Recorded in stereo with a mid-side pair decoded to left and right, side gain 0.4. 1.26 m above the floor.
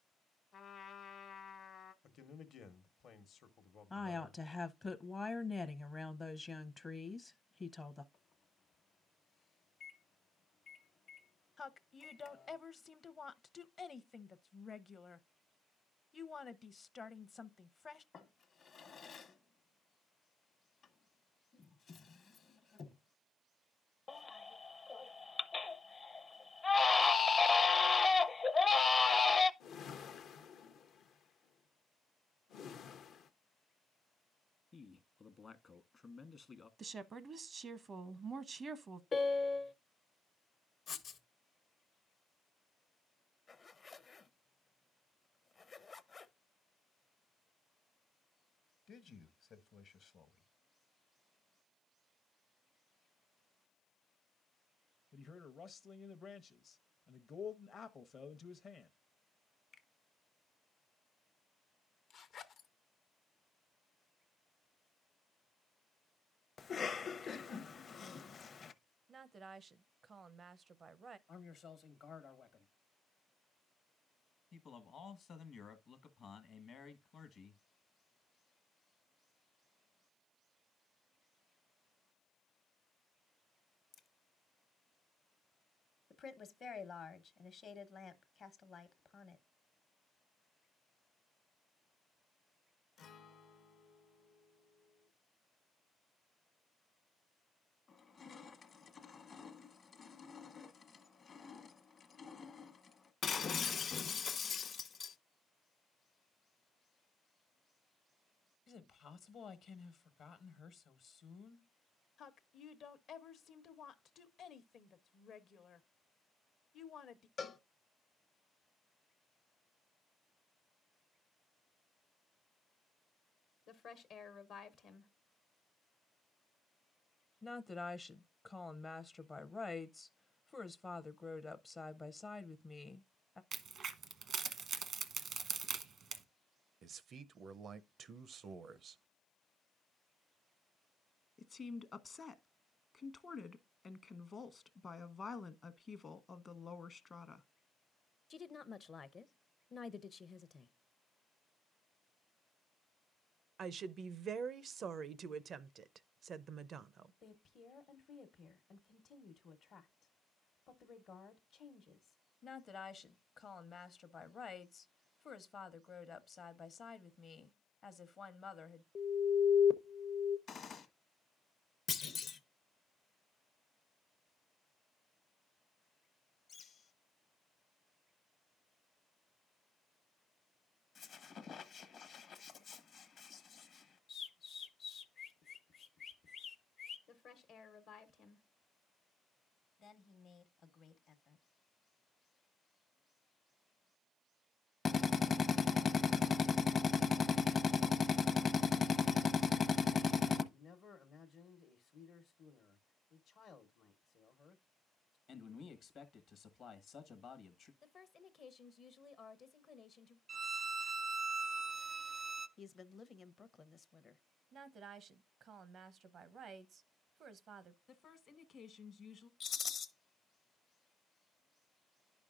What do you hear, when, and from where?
0.5 s a trumpet: 55° left, 1.2 m
2.0 s a man speaking: 65° left, 1.0 m
3.9 s a woman speaking: 30° left, 0.6 m
8.1 s a microwave: 65° left, 1.1 m
11.6 s a woman speaking: 40° left, 0.7 m
18.1 s a drawer: 55° left, 1.1 m
24.1 s a baby crying: 35° left, 0.6 m
29.6 s a whoosh: 70° left, 0.7 m
34.7 s a man speaking: 40° left, 0.9 m
36.8 s a woman speaking: 50° right, 0.6 m
39.1 s a piano: 35° left, 0.5 m
40.9 s writing: 60° left, 0.9 m
43.5 s a zipper: 35° left, 0.6 m
48.9 s a man speaking: 60° left, 1.2 m
55.1 s a man speaking: 50° left, 0.8 m
59.7 s a finger snap: 55° left, 1.2 m
62.1 s a zipper: 65° left, 0.7 m
66.6 s a cough: 45° left, 0.7 m
69.1 s a woman speaking: 50° right, 0.5 m
71.3 s a man speaking: 65° left, 1.2 m
74.5 s a man speaking: 60° left, 1.3 m
83.9 s a crack: 60° left, 1.1 m
86.1 s a woman speaking: 55° left, 1.0 m
93.0 s a guitar: 65° left, 0.8 m
97.9 s crushing: 45° left, 0.9 m
103.2 s breaking glass: 55° left, 1.2 m
108.7 s a woman speaking: 65° left, 1.2 m
112.2 s a woman speaking: 65° left, 0.9 m
117.4 s a cowbell: 45° left, 0.7 m
123.7 s a woman speaking: 65° left, 1.0 m
127.4 s a woman speaking: 25° left, 0.6 m
133.5 s a crack: 70° right, 0.9 m
136.8 s a man speaking: 65° right, 0.6 m
141.4 s a woman speaking: 40° left, 0.9 m
148.3 s a woman speaking: 40° left, 0.6 m
153.6 s a woman speaking: 65° right, 0.5 m
157.2 s a woman speaking: 65° left, 1.0 m
162.4 s a woman speaking: 55° left, 0.9 m
168.9 s an alarm: 55° left, 0.8 m
170.5 s a gunshot: 60° left, 1.3 m
171.9 s a clunk: 60° left, 0.8 m
176.5 s a bird: 55° left, 1.3 m
180.9 s a squeak: 60° left, 1.2 m
184.1 s a bird: 65° left, 1.0 m
187.1 s a woman speaking: 70° left, 1.0 m
189.8 s a woman speaking: 60° left, 1.1 m
194.8 s a drill: 40° left, 0.8 m
200.5 s a man speaking: 65° left, 1.0 m
205.3 s a man speaking: 65° left, 1.2 m
207.8 s a woman speaking: 55° left, 0.8 m
210.3 s a violin: 50° right, 0.6 m
212.6 s a woman speaking: 45° left, 0.7 m
214.5 s a woman speaking: 65° right, 0.7 m
217.9 s a woman speaking: 55° left, 1.2 m
219.4 s a rattle: 60° left, 0.9 m